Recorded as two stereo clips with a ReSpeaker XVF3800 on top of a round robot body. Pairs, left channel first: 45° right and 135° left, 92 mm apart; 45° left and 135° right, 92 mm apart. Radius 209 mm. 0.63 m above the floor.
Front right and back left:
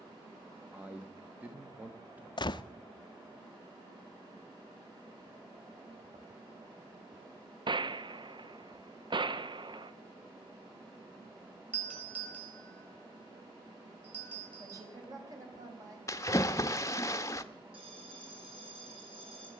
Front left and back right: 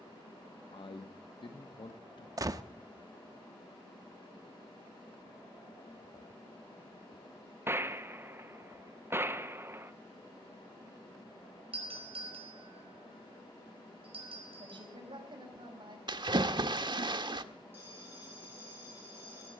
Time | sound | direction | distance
0.7 | a man speaking | 65° left | 1.1 m
2.4 | a gunshot | 85° right | 0.5 m
7.7 | a gunshot | 160° left | 0.9 m
11.7 | a doorbell | 150° right | 5 m
14.6 | a woman speaking | 170° right | 4 m
16.1 | a splash | 100° right | 0.8 m
17.7 | a bell | 155° left | 6 m